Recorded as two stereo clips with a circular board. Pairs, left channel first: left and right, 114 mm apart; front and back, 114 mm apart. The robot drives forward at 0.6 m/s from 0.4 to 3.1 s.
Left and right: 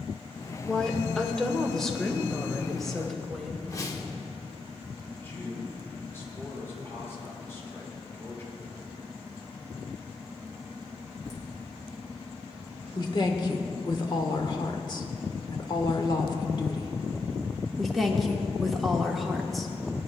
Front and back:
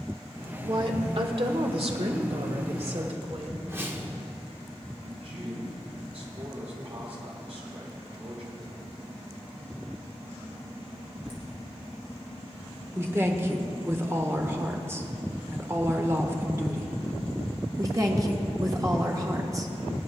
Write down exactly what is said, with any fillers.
Why, I've done all the screening already, said the queen. June, explorers pass up the Strait of Georgia. We thank you with all our hearts and all our love and duty. We thank you with all our hearts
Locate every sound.
0.7 s a woman speaking: 170° left, 1.1 m; by 3.6 s 175° left, 2.5 m
3.7 s a whoosh: 125° left, 1.1 m
5.0 s a man speaking: 155° left, 3.5 m
11.2 s laughter: 145° left, 5 m
12.9 s a woman speaking: 120° left, 1.3 m
17.8 s a woman speaking: straight behind, 1.4 m